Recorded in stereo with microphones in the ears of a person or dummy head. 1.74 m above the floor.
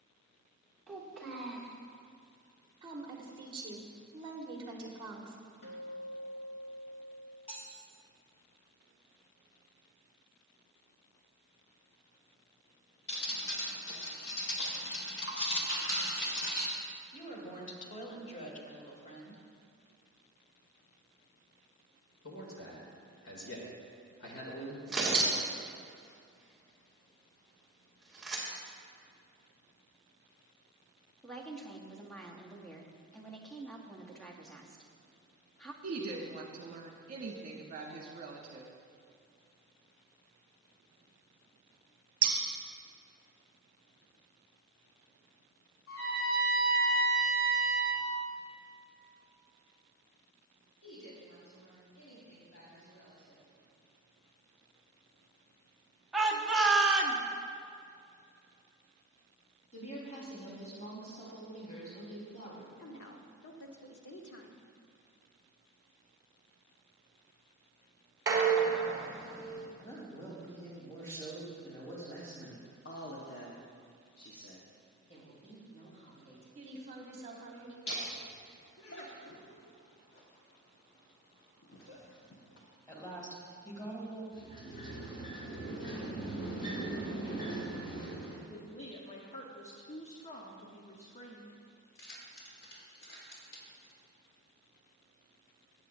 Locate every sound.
0.9 s a child speaking: centre (ahead or behind), 3 m
2.8 s a woman speaking: 25° right (ahead or behind), 1.5 m
5.6 s a guitar: 60° left (ahead or behind), 2 m
7.5 s cutlery clinking: 40° left (ahead or behind), 1.9 m
13.1 s dripping: 65° left (ahead or behind), 1.2 m
15.7 s a squeak: 70° left (ahead or behind), 2.5 m
17.1 s a woman speaking: 40° left (ahead or behind), 1.9 m
22.2 s a man speaking: 80° left, 2 m
24.9 s tearing paper: centre (ahead or behind), 1.9 m
31.2 s a woman speaking: 5° left (ahead or behind), 1.1 m
35.8 s a woman speaking: 45° right (ahead or behind), 1.4 m
42.2 s scissors: 45° right (ahead or behind), 1.3 m
45.9 s a trumpet: 80° left, 3 m
50.8 s a woman speaking: 85° left, 3.5 m
56.1 s a shout: 5° right (ahead or behind), 1.1 m
59.7 s a woman speaking: 40° left (ahead or behind), 3.5 m
62.8 s a woman speaking: 75° left (ahead or behind), 1.0 m
68.3 s dishes clattering: 20° right (ahead or behind), 1.7 m
69.8 s a man speaking: 20° left (ahead or behind), 3 m
72.8 s a man speaking: 65° left (ahead or behind), 1.1 m
75.1 s a woman speaking: 40° left (ahead or behind), 3 m
76.5 s a woman speaking: 35° right (ahead or behind), 1.6 m
77.9 s laughter: 70° left (ahead or behind), 1.2 m
82.9 s a woman speaking: 20° left (ahead or behind), 2.5 m
84.3 s a sliding door: 60° left (ahead or behind), 4 m
88.5 s a woman speaking: 35° left (ahead or behind), 0.9 m
92.0 s keys jangling: 70° left (ahead or behind), 3.5 m